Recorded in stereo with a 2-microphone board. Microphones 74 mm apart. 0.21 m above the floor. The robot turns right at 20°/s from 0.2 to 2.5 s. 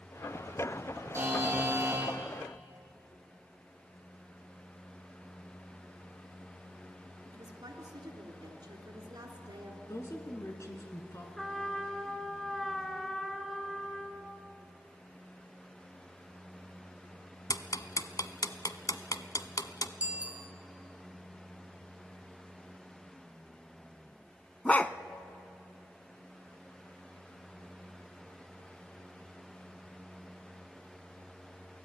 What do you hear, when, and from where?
1.1 s a buzzer: 40° right (ahead or behind), 1.9 m; by 2.2 s 20° right (ahead or behind), 1.9 m
7.3 s a woman speaking: 65° right (ahead or behind), 3 m
9.9 s a woman speaking: 40° left (ahead or behind), 2.5 m
11.4 s a trumpet: 5° left (ahead or behind), 1.5 m
17.5 s ticking: 50° left (ahead or behind), 0.7 m
20.0 s a bicycle bell: 20° right (ahead or behind), 3 m
24.6 s a dog barking: 20° left (ahead or behind), 0.5 m